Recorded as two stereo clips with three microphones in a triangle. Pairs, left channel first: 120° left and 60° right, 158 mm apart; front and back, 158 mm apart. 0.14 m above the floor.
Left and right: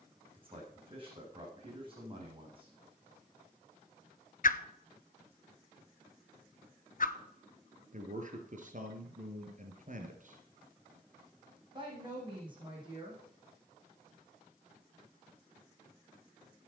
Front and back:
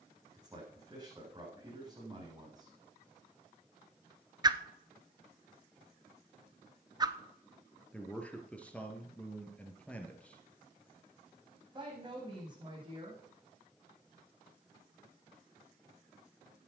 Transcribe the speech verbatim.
It's like the fish that brought Peter some money once. They worship the sun, moon, and planets. By no means, my dear.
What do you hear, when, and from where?
0.3 s a man speaking: 115° right, 8.5 m
4.4 s a whoosh: 120° left, 0.8 m
7.9 s a man speaking: 80° right, 2.5 m
11.7 s a woman speaking: 120° right, 9 m